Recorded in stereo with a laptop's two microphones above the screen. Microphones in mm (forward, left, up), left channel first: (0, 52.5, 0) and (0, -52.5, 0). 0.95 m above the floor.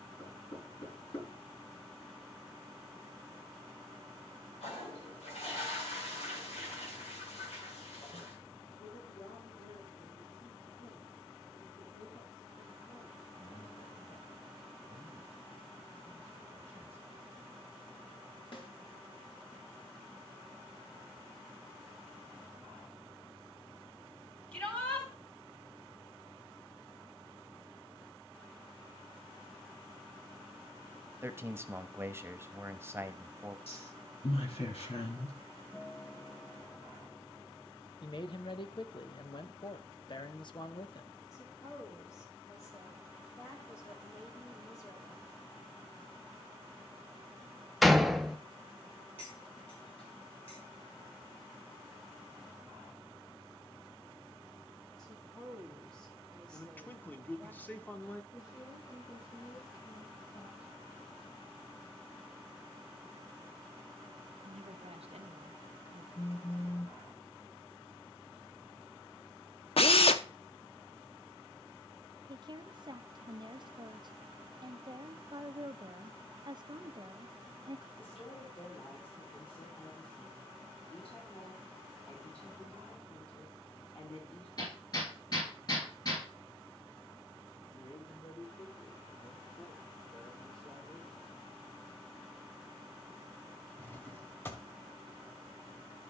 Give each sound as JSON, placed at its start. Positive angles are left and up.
{"t": 0.2, "sound": "knocking", "side_deg": 70, "distance_m": 7.5}
{"t": 4.6, "sound": "a toilet flushing", "side_deg": 90, "distance_m": 2.5}
{"t": 8.7, "sound": "a woman speaking", "side_deg": 60, "distance_m": 2.0}
{"t": 13.3, "sound": "a man speaking", "side_deg": 70, "distance_m": 4.0}
{"t": 18.5, "sound": "a snare drum", "side_deg": 55, "distance_m": 1.9}
{"t": 24.5, "sound": "a shout", "side_deg": 20, "distance_m": 3.5}
{"t": 31.2, "sound": "a man speaking", "side_deg": -25, "distance_m": 1.0}
{"t": 33.7, "sound": "a woman speaking", "side_deg": 70, "distance_m": 1.9}
{"t": 35.7, "sound": "a guitar", "side_deg": 20, "distance_m": 0.7}
{"t": 38.0, "sound": "a man speaking", "side_deg": 50, "distance_m": 0.8}
{"t": 41.3, "sound": "a woman speaking", "side_deg": 30, "distance_m": 2.0}
{"t": 47.8, "sound": "a door slam", "side_deg": 0, "distance_m": 0.7}
{"t": 49.2, "sound": "cutlery clinking", "side_deg": 60, "distance_m": 5.0}
{"t": 55.0, "sound": "a woman speaking", "side_deg": 5, "distance_m": 1.7}
{"t": 56.5, "sound": "a man speaking", "side_deg": 15, "distance_m": 1.2}
{"t": 58.3, "sound": "a woman speaking", "side_deg": 35, "distance_m": 5.0}
{"t": 64.4, "sound": "a woman speaking", "side_deg": -75, "distance_m": 1.1}
{"t": 66.2, "sound": "a phone buzzing", "side_deg": 75, "distance_m": 2.0}
{"t": 69.8, "sound": "a drill", "side_deg": 65, "distance_m": 0.6}
{"t": 72.3, "sound": "a woman speaking", "side_deg": -45, "distance_m": 0.7}
{"t": 78.0, "sound": "a woman speaking", "side_deg": 60, "distance_m": 6.5}
{"t": 84.6, "sound": "hammering", "side_deg": 40, "distance_m": 6.0}
{"t": 87.7, "sound": "a man speaking", "side_deg": 50, "distance_m": 3.0}
{"t": 93.8, "sound": "a drawer", "side_deg": 20, "distance_m": 0.8}